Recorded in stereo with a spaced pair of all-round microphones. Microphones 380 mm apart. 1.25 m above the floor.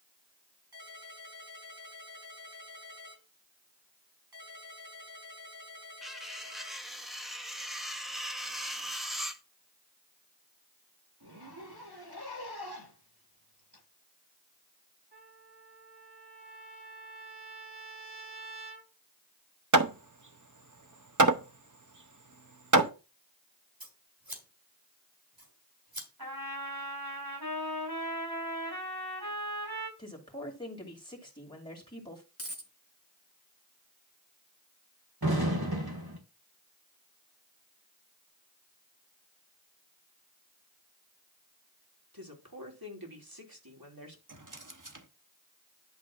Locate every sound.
0.7 s a ringtone: 70° right (ahead or behind), 5 m
6.0 s cutlery clinking: centre (ahead or behind), 0.8 m
11.2 s a zipper: 85° right, 8 m
15.1 s a trumpet: 85° right, 3.5 m
19.7 s hammering: 50° right (ahead or behind), 0.9 m
23.8 s scissors: 65° right (ahead or behind), 2.5 m
26.2 s a trumpet: 70° right (ahead or behind), 4 m
30.0 s a woman speaking: 15° left (ahead or behind), 2.5 m
32.4 s a dropped coin: 35° left (ahead or behind), 1.2 m
35.2 s an explosion: 70° right (ahead or behind), 2.5 m
42.1 s a woman speaking: 65° right (ahead or behind), 3 m
44.3 s a drawer: 55° right (ahead or behind), 1.1 m